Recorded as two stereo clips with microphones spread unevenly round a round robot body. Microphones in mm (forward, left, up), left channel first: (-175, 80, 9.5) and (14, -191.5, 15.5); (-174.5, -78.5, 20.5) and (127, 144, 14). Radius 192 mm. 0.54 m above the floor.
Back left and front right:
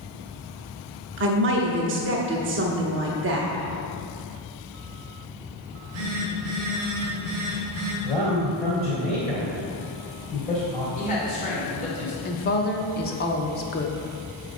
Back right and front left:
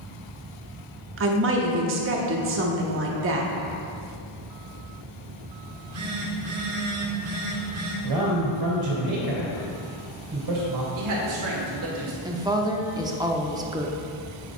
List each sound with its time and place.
1.2 s a woman speaking: 10° right, 1.0 m
5.7 s a phone buzzing: 15° right, 2.0 m
8.0 s a man speaking: 55° left, 2.5 m
10.9 s a man speaking: 60° left, 2 m
12.2 s a woman speaking: 105° left, 0.6 m